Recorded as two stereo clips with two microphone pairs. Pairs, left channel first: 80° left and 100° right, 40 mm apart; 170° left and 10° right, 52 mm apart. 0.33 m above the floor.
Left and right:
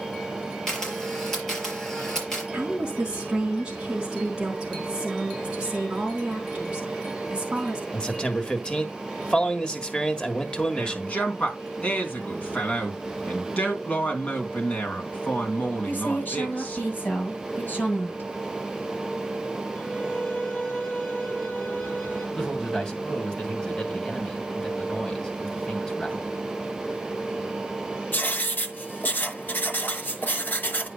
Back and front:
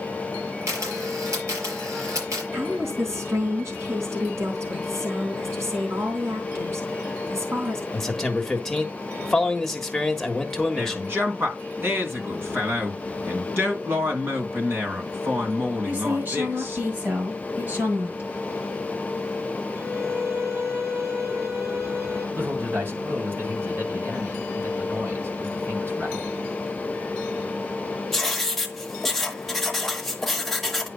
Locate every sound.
0.7 s a camera shutter: 5° left, 5.5 m
2.5 s a woman speaking: 30° right, 3.5 m
7.9 s a man speaking: 100° left, 1.5 m
10.8 s a man speaking: 25° left, 3 m
15.8 s a woman speaking: 35° left, 6 m
19.7 s a violin: 15° left, 5 m
22.4 s a man speaking: 15° left, 2.5 m
28.1 s writing: 85° left, 1.4 m